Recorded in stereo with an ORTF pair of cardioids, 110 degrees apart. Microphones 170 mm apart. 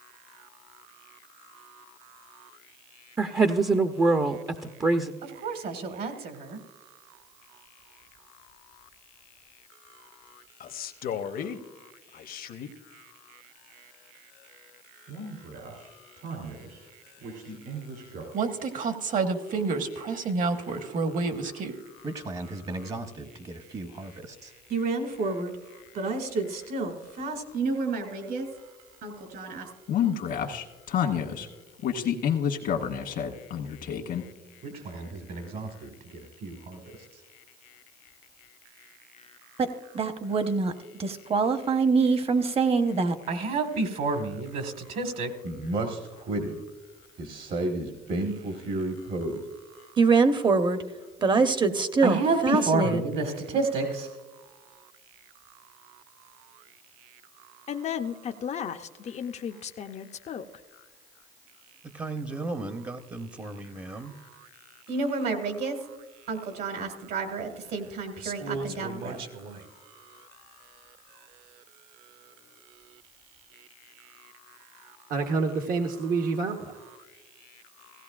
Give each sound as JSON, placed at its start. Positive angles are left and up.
{"t": 3.2, "sound": "a woman speaking", "azimuth_deg": -20, "distance_m": 0.6}
{"t": 5.2, "sound": "a woman speaking", "azimuth_deg": -60, "distance_m": 1.8}
{"t": 10.6, "sound": "a man speaking", "azimuth_deg": 60, "distance_m": 1.0}
{"t": 15.1, "sound": "a man speaking", "azimuth_deg": -65, "distance_m": 3.0}
{"t": 18.3, "sound": "a woman speaking", "azimuth_deg": -50, "distance_m": 1.3}
{"t": 22.0, "sound": "a man speaking", "azimuth_deg": -35, "distance_m": 1.1}
{"t": 24.7, "sound": "a woman speaking", "azimuth_deg": -60, "distance_m": 2.0}
{"t": 27.5, "sound": "a woman speaking", "azimuth_deg": -65, "distance_m": 3.0}
{"t": 29.9, "sound": "a man speaking", "azimuth_deg": 70, "distance_m": 1.4}
{"t": 34.6, "sound": "a man speaking", "azimuth_deg": -60, "distance_m": 1.8}
{"t": 39.6, "sound": "a woman speaking", "azimuth_deg": -35, "distance_m": 1.0}
{"t": 43.3, "sound": "a man speaking", "azimuth_deg": -55, "distance_m": 1.7}
{"t": 45.4, "sound": "a man speaking", "azimuth_deg": -55, "distance_m": 1.4}
{"t": 50.0, "sound": "a woman speaking", "azimuth_deg": -30, "distance_m": 0.8}
{"t": 52.0, "sound": "a man speaking", "azimuth_deg": -60, "distance_m": 1.7}
{"t": 57.7, "sound": "a woman speaking", "azimuth_deg": 40, "distance_m": 0.6}
{"t": 61.8, "sound": "a man speaking", "azimuth_deg": -20, "distance_m": 0.8}
{"t": 64.9, "sound": "a woman speaking", "azimuth_deg": -65, "distance_m": 2.0}
{"t": 68.2, "sound": "a man speaking", "azimuth_deg": -70, "distance_m": 1.6}
{"t": 75.1, "sound": "a man speaking", "azimuth_deg": -60, "distance_m": 1.1}